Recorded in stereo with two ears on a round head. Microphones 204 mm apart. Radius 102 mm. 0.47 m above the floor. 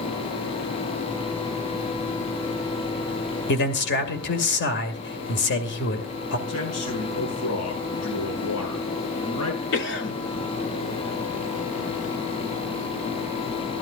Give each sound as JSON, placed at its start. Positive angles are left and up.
{"t": 3.5, "sound": "a man speaking", "side_deg": 50, "distance_m": 2.0}
{"t": 6.5, "sound": "a man speaking", "side_deg": 75, "distance_m": 7.0}
{"t": 9.7, "sound": "a cough", "side_deg": 55, "distance_m": 2.0}